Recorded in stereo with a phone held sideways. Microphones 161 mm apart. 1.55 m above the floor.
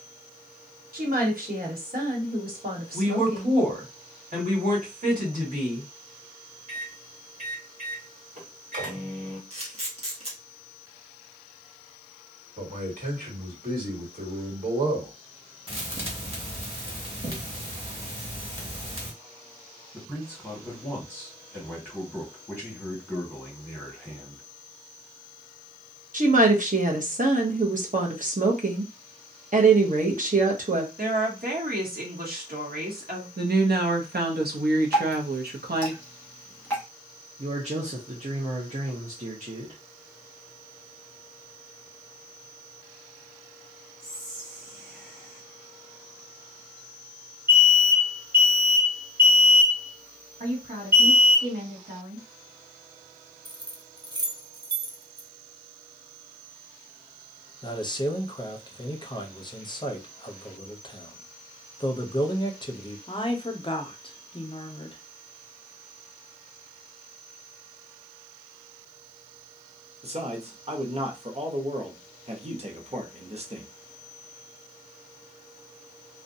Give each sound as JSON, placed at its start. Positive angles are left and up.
{"t": 0.9, "sound": "a woman speaking", "side_deg": -65, "distance_m": 1.1}
{"t": 2.9, "sound": "a woman speaking", "side_deg": -55, "distance_m": 1.7}
{"t": 6.7, "sound": "a microwave", "side_deg": -55, "distance_m": 1.6}
{"t": 9.5, "sound": "a camera shutter", "side_deg": -45, "distance_m": 1.0}
{"t": 12.6, "sound": "a man speaking", "side_deg": -55, "distance_m": 1.5}
{"t": 15.7, "sound": "a thud", "side_deg": -35, "distance_m": 1.4}
{"t": 19.9, "sound": "a man speaking", "side_deg": -10, "distance_m": 1.5}
{"t": 26.1, "sound": "a woman speaking", "side_deg": -55, "distance_m": 0.8}
{"t": 31.0, "sound": "a woman speaking", "side_deg": -70, "distance_m": 0.9}
{"t": 33.4, "sound": "a woman speaking", "side_deg": -85, "distance_m": 0.6}
{"t": 34.9, "sound": "dripping", "side_deg": 10, "distance_m": 1.3}
{"t": 37.4, "sound": "a man speaking", "side_deg": -45, "distance_m": 0.7}
{"t": 44.0, "sound": "whispering", "side_deg": -75, "distance_m": 1.4}
{"t": 47.5, "sound": "an alarm", "side_deg": -10, "distance_m": 1.3}
{"t": 50.4, "sound": "a woman speaking", "side_deg": -60, "distance_m": 1.8}
{"t": 53.5, "sound": "keys jangling", "side_deg": -25, "distance_m": 0.5}
{"t": 57.6, "sound": "a man speaking", "side_deg": 30, "distance_m": 0.6}
{"t": 63.1, "sound": "a woman speaking", "side_deg": 35, "distance_m": 0.5}
{"t": 70.0, "sound": "a man speaking", "side_deg": -40, "distance_m": 0.7}